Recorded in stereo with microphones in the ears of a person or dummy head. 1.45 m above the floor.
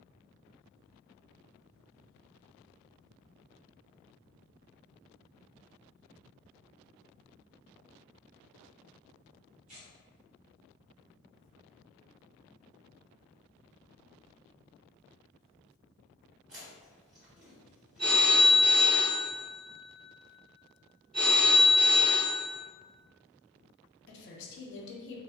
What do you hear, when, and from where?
9.7 s tearing paper: 45° right (ahead or behind), 0.7 m
16.5 s chewing: 20° right (ahead or behind), 1.2 m
18.0 s a phone ringing: 5° right (ahead or behind), 1.3 m
24.1 s a woman speaking: 70° left (ahead or behind), 0.8 m